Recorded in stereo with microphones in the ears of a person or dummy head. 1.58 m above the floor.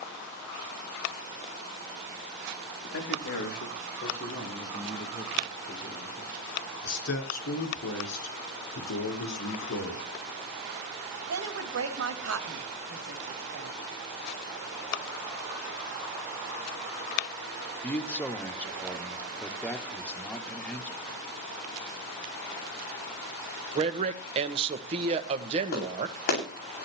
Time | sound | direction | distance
2.8 | a man speaking | 65° left (ahead or behind) | 3.5 m
6.8 | a man speaking | 70° left (ahead or behind) | 5 m
11.3 | a woman speaking | 80° right | 3 m
17.8 | a man speaking | 5° left (ahead or behind) | 1.6 m
23.8 | a man speaking | 35° right (ahead or behind) | 1.6 m
25.7 | a clap | 50° left (ahead or behind) | 8 m